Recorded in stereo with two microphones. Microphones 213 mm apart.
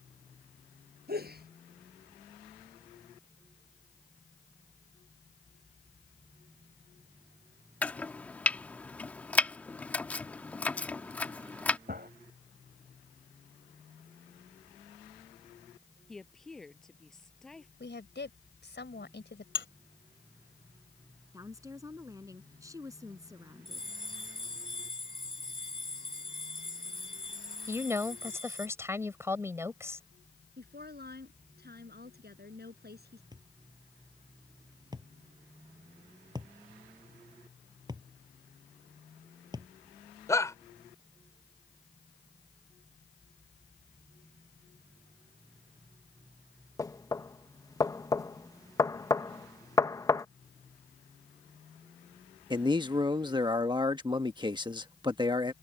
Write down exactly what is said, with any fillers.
He appeared to be stifled. We have dipped somewhat into the... Downstairs on the landing, she was soon surrounded. You know, that's the first time you've called me Noakes. Before a long time altogether, no place he... Ah! In these rooms there are large mummy cases, but they are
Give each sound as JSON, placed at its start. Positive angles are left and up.
{"t": 1.1, "sound": "a sneeze", "side_deg": -45}
{"t": 7.8, "sound": "chopping", "side_deg": 5}
{"t": 11.9, "sound": "a gunshot", "side_deg": -45}
{"t": 16.1, "sound": "a woman speaking", "side_deg": 0}
{"t": 17.8, "sound": "a woman speaking", "side_deg": 55}
{"t": 19.6, "sound": "dishes clattering", "side_deg": 60}
{"t": 21.3, "sound": "a woman speaking", "side_deg": -15}
{"t": 23.6, "sound": "a bell", "side_deg": -75}
{"t": 27.7, "sound": "a woman speaking", "side_deg": -10}
{"t": 30.6, "sound": "a woman speaking", "side_deg": -50}
{"t": 33.3, "sound": "a thud", "side_deg": -20}
{"t": 40.3, "sound": "a shout", "side_deg": 15}
{"t": 46.8, "sound": "knocking", "side_deg": 15}
{"t": 52.5, "sound": "a man speaking", "side_deg": -20}